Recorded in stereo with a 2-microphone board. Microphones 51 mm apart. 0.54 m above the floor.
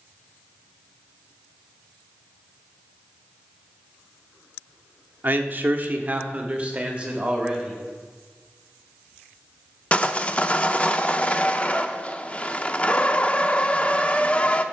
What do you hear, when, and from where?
5.2 s a man speaking: 40° right (ahead or behind), 0.8 m; by 7.8 s 15° right (ahead or behind), 1.9 m
9.9 s sawing: 30° left (ahead or behind), 0.6 m